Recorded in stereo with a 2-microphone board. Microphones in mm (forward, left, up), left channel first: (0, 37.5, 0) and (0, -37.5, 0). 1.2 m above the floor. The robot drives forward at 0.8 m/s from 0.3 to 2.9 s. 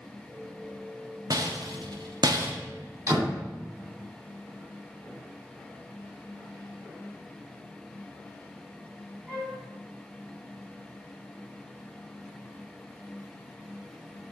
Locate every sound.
1.3 s a rattle: 55° right (ahead or behind), 0.8 m; by 2.5 s 45° right (ahead or behind), 0.9 m
3.1 s a door slam: 45° right (ahead or behind), 3 m
9.3 s a flute: centre (ahead or behind), 3.5 m